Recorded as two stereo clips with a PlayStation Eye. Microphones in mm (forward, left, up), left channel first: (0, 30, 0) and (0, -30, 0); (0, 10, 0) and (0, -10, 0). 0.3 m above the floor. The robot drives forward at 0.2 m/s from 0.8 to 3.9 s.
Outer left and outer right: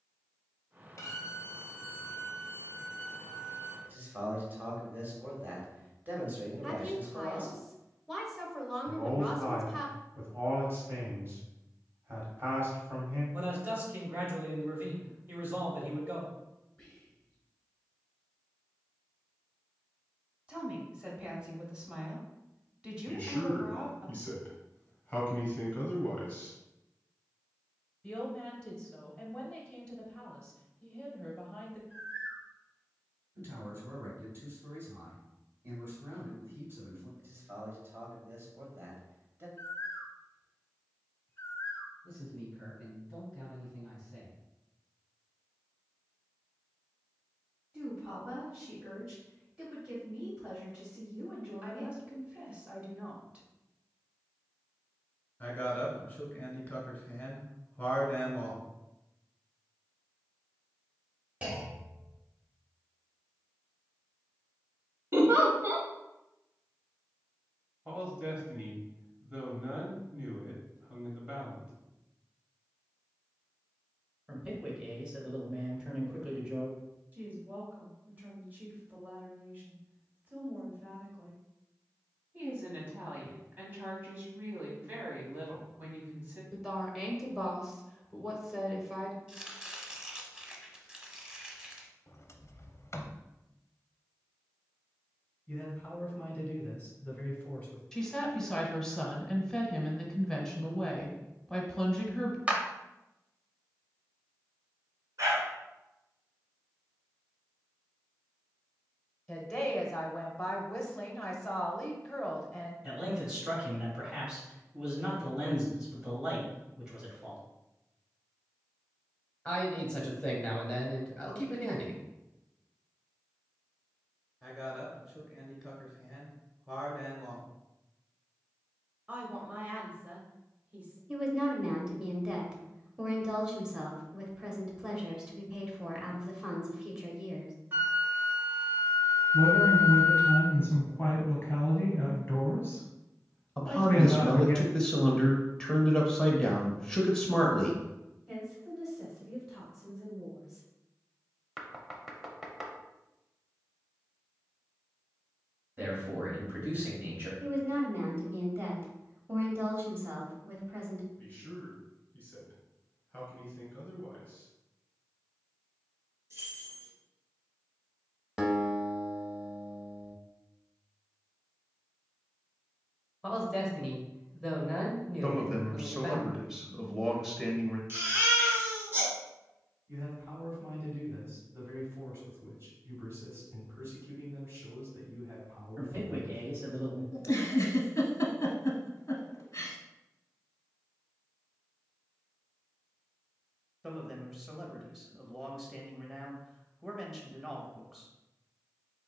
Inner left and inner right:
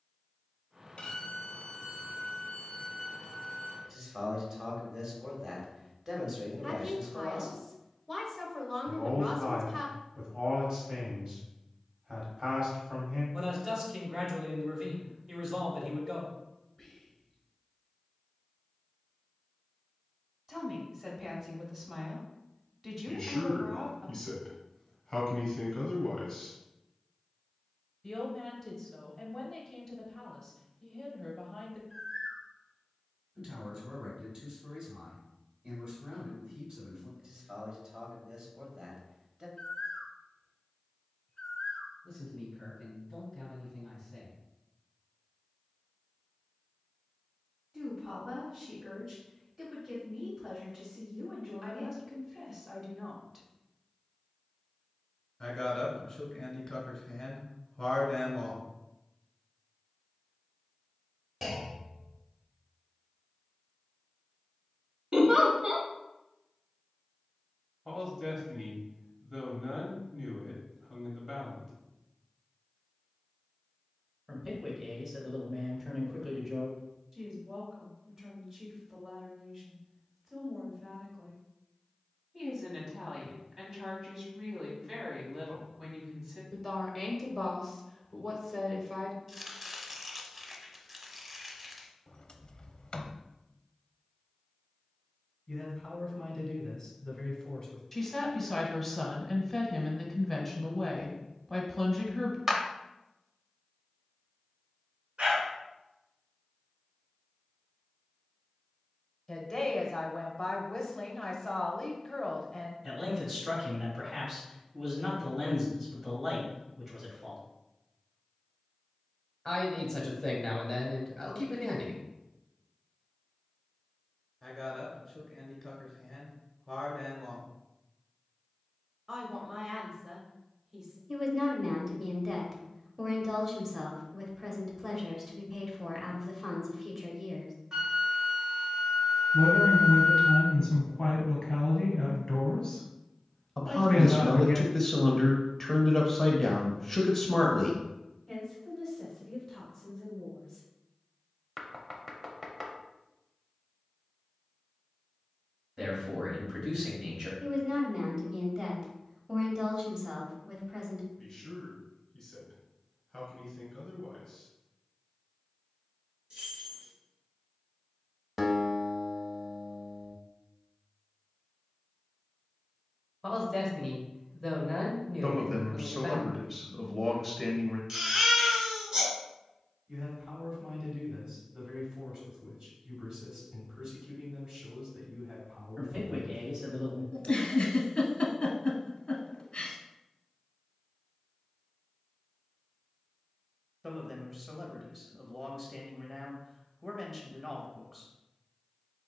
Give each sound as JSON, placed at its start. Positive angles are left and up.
{"t": 1.0, "sound": "a violin", "side_deg": 50, "distance_m": 1.1}
{"t": 3.9, "sound": "a man speaking", "side_deg": -30, "distance_m": 1.2}
{"t": 6.6, "sound": "a woman speaking", "side_deg": 0, "distance_m": 0.9}
{"t": 8.9, "sound": "a man speaking", "side_deg": -40, "distance_m": 1.6}
{"t": 13.3, "sound": "a man speaking", "side_deg": -30, "distance_m": 1.2}
{"t": 16.8, "sound": "whispering", "side_deg": 10, "distance_m": 1.7}
{"t": 20.5, "sound": "a woman speaking", "side_deg": -15, "distance_m": 1.2}
{"t": 23.1, "sound": "a man speaking", "side_deg": 25, "distance_m": 1.8}
{"t": 28.0, "sound": "a woman speaking", "side_deg": 15, "distance_m": 1.2}
{"t": 31.9, "sound": "a bird", "side_deg": -25, "distance_m": 1.8}
{"t": 33.4, "sound": "a man speaking", "side_deg": -45, "distance_m": 1.9}
{"t": 37.2, "sound": "a man speaking", "side_deg": -40, "distance_m": 1.2}
{"t": 39.6, "sound": "a bird", "side_deg": 40, "distance_m": 0.6}
{"t": 42.0, "sound": "a man speaking", "side_deg": -5, "distance_m": 2.0}
{"t": 47.7, "sound": "a woman speaking", "side_deg": -15, "distance_m": 1.7}
{"t": 51.6, "sound": "a woman speaking", "side_deg": -20, "distance_m": 1.0}
{"t": 55.4, "sound": "a man speaking", "side_deg": 25, "distance_m": 1.3}
{"t": 61.4, "sound": "a clunk", "side_deg": -20, "distance_m": 0.9}
{"t": 65.1, "sound": "a giggle", "side_deg": -45, "distance_m": 0.8}
{"t": 67.8, "sound": "a man speaking", "side_deg": -20, "distance_m": 1.4}
{"t": 74.3, "sound": "a man speaking", "side_deg": -15, "distance_m": 1.0}
{"t": 77.1, "sound": "a woman speaking", "side_deg": -25, "distance_m": 1.5}
{"t": 82.3, "sound": "a woman speaking", "side_deg": -30, "distance_m": 1.6}
{"t": 86.5, "sound": "a woman speaking", "side_deg": -5, "distance_m": 1.0}
{"t": 89.3, "sound": "chopping", "side_deg": -10, "distance_m": 0.7}
{"t": 92.1, "sound": "a sliding door", "side_deg": 55, "distance_m": 0.5}
{"t": 95.5, "sound": "a man speaking", "side_deg": 25, "distance_m": 1.5}
{"t": 97.9, "sound": "a woman speaking", "side_deg": 10, "distance_m": 0.9}
{"t": 102.5, "sound": "a clap", "side_deg": -20, "distance_m": 0.7}
{"t": 105.2, "sound": "a dog barking", "side_deg": -70, "distance_m": 1.4}
{"t": 109.3, "sound": "a woman speaking", "side_deg": 15, "distance_m": 0.9}
{"t": 112.8, "sound": "a man speaking", "side_deg": -15, "distance_m": 1.7}
{"t": 119.5, "sound": "a man speaking", "side_deg": 15, "distance_m": 1.3}
{"t": 124.4, "sound": "a man speaking", "side_deg": -5, "distance_m": 1.0}
{"t": 129.1, "sound": "a woman speaking", "side_deg": -25, "distance_m": 1.0}
{"t": 131.1, "sound": "a woman speaking", "side_deg": -10, "distance_m": 0.9}
{"t": 137.7, "sound": "a flute", "side_deg": -30, "distance_m": 0.7}
{"t": 139.3, "sound": "a woman speaking", "side_deg": 35, "distance_m": 1.8}
{"t": 143.6, "sound": "a man speaking", "side_deg": 10, "distance_m": 0.8}
{"t": 148.3, "sound": "a woman speaking", "side_deg": 0, "distance_m": 1.5}
{"t": 151.6, "sound": "knocking", "side_deg": -5, "distance_m": 0.7}
{"t": 155.8, "sound": "a man speaking", "side_deg": -30, "distance_m": 1.9}
{"t": 157.4, "sound": "a woman speaking", "side_deg": -40, "distance_m": 1.2}
{"t": 161.2, "sound": "a man speaking", "side_deg": 25, "distance_m": 2.0}
{"t": 166.3, "sound": "keys jangling", "side_deg": -45, "distance_m": 1.5}
{"t": 168.4, "sound": "a guitar", "side_deg": -10, "distance_m": 0.7}
{"t": 173.2, "sound": "a man speaking", "side_deg": 5, "distance_m": 1.3}
{"t": 175.2, "sound": "a man speaking", "side_deg": -5, "distance_m": 0.9}
{"t": 177.9, "sound": "a baby crying", "side_deg": -40, "distance_m": 1.4}
{"t": 179.9, "sound": "a man speaking", "side_deg": -45, "distance_m": 1.9}
{"t": 185.8, "sound": "a man speaking", "side_deg": -40, "distance_m": 1.8}
{"t": 187.1, "sound": "a giggle", "side_deg": 55, "distance_m": 0.8}
{"t": 193.8, "sound": "a man speaking", "side_deg": -5, "distance_m": 1.0}